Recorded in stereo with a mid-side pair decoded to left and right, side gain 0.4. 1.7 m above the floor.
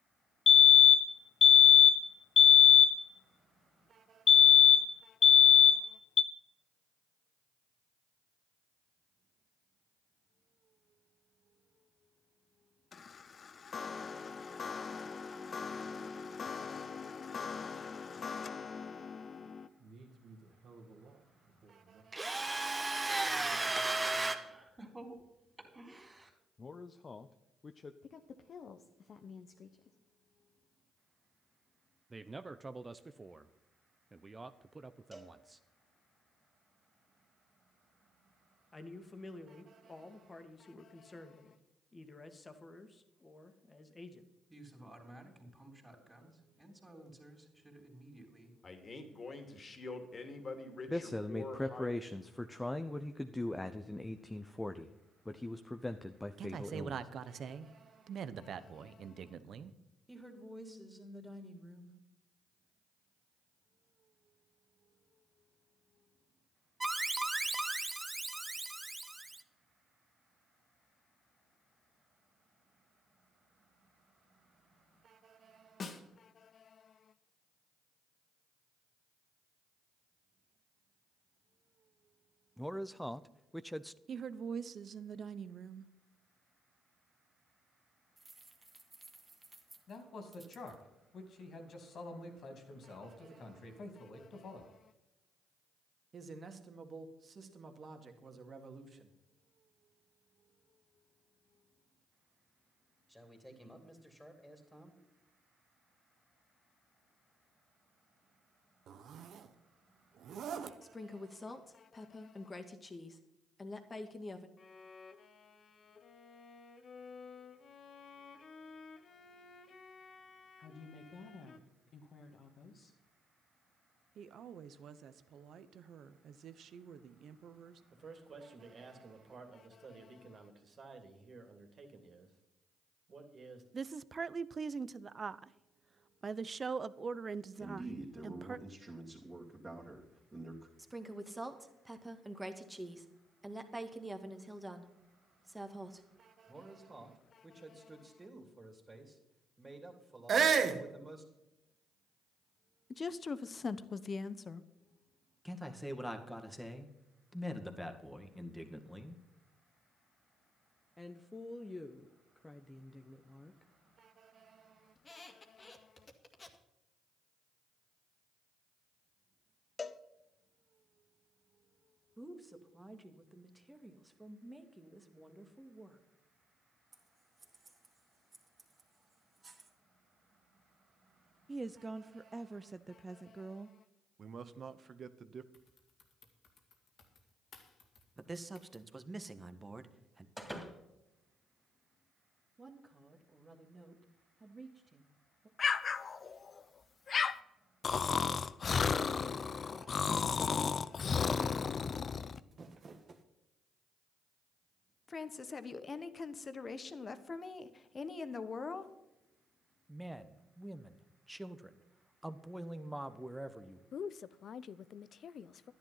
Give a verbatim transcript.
Nora's heart, which had... Pick up the pills, the fat man screeches. They've never troubled us before, and we ought to put up with them once. I knew familiarly all the parties who were concerned in it, either as sufferers or as agent. The use of automatic and pump shotguns and silencers should immediately... I ain't going to shield anybody rich. Bessel made preparations for trying what he could do at it in eighteen forty. But he was prevented by fatal illness. Can't I say illness. What I've got to say? Demanded the fat boy, indignantly. He heard voices in the dining room. Nora's heart, which had... St- he heard voices in the dining room. That was the chart, which he had just solemnly pledged himself to the country faithfully to follow. His inestimable system of logic was a revolution. Shall we take him up, Mister Sharp? Asked Tom. Sprinkle with salt, pepper, and grated cheese, and let bake in the oven. How do you make that out? Inquired Athos. He always was as polite to her as if she were the emperor's. The first question to ask in the part of the study of economic society here undertaken is, what is... This is partly pleasing to the eye, by the show of order and design. Indeed, there and were part- more instruments at work about her than there could. Sprinkle with salt, pepper, and grated cheese, and let bake in the oven until done. Serve hot. Nora's heart, which had stood still for a space, made up for life hey! with the most... A gesture of assent was the answer. Can't I say what I've got to say? Demanded the fat boy, indignantly. And fool you, cried the indignant Lark. Who supplied you with the materials for making this wonderful work? He is gone forever, said the peasant girl. We must not forget the dip. But this substance was missing on board, and... One card, or rather note, had reached him. Francis, have you any consideration left for me? Any in the world? Men, women, children, a boiling mob wherever you... Who supplied you with the materials for...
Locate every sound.
0.5 s a fire alarm: 50° left, 1.3 m
12.9 s a chime: 50° left, 0.7 m
19.8 s a man speaking: 65° right, 2 m
22.1 s a drill: 20° right, 1.6 m
24.4 s laughter: 15° right, 3.5 m
26.6 s a man speaking: 40° left, 0.6 m
28.0 s a woman speaking: 55° left, 1.0 m
32.1 s a man speaking: 25° right, 0.7 m
35.1 s a cowbell: 5° right, 3 m
38.7 s a man speaking: 30° left, 2 m
44.5 s a man speaking: 10° right, 3.5 m
48.6 s a man speaking: 45° left, 2.5 m
50.9 s a man speaking: 15° left, 0.8 m
56.4 s a man speaking: 60° right, 1.0 m
60.1 s a woman speaking: 5° right, 3 m
66.8 s an alarm: 15° right, 0.9 m
75.8 s a snare drum: 50° left, 2.0 m
82.6 s a man speaking: 5° left, 0.6 m
84.1 s a woman speaking: 50° right, 0.8 m
88.2 s keys jangling: 20° right, 1.9 m
89.9 s a man speaking: 60° left, 3 m
96.1 s a man speaking: 45° right, 2 m
103.1 s a man speaking: 5° left, 3 m
108.9 s a zipper: 70° right, 1.1 m
110.8 s a woman speaking: 30° left, 2 m
114.6 s a violin: 55° left, 1.2 m
120.6 s a woman speaking: 65° left, 1.7 m
124.2 s a woman speaking: 65° right, 1.0 m
127.9 s a man speaking: 50° right, 3 m
133.7 s a woman speaking: 40° right, 0.6 m
137.6 s a man speaking: 20° right, 3 m
140.8 s a woman speaking: 10° right, 2.0 m
146.5 s a man speaking: 25° right, 3 m
150.3 s a shout: 55° right, 1.8 m
152.9 s a woman speaking: 40° left, 0.9 m
155.4 s a man speaking: 5° left, 2 m
161.0 s a woman speaking: 20° left, 1.0 m
164.9 s a squeak: 35° left, 2 m
169.8 s a cowbell: 35° left, 0.8 m
172.2 s a woman speaking: 10° right, 1.9 m
176.9 s scissors: 35° right, 3 m
181.5 s a woman speaking: 25° right, 0.6 m
184.2 s a man speaking: 50° right, 1.1 m
185.5 s typing on a keyboard: 65° left, 2 m
188.2 s a man speaking: 25° right, 1.3 m
190.4 s a door slam: 10° left, 3 m
192.6 s a woman speaking: 30° right, 1.9 m
195.6 s an explosion: 50° left, 0.7 m
197.8 s snoring: 50° left, 0.6 m
202.5 s crumpling: 45° right, 1.6 m
205.1 s a woman speaking: 40° left, 1.2 m
209.9 s a man speaking: 5° right, 1.2 m
213.9 s a woman speaking: 60° left, 0.6 m